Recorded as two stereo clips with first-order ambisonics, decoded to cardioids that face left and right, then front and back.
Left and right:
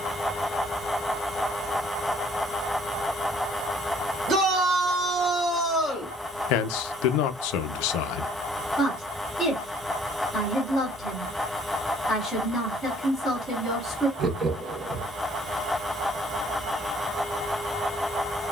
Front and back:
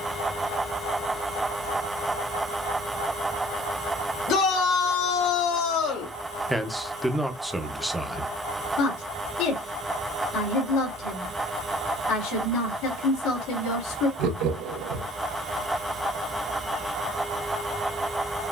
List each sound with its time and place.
4.3 s a shout: 35° right, 1.4 m; by 6.1 s 5° left, 1.7 m
6.5 s a man speaking: 95° left, 0.5 m
8.8 s a woman speaking: 5° right, 3 m
14.2 s laughter: 155° right, 0.9 m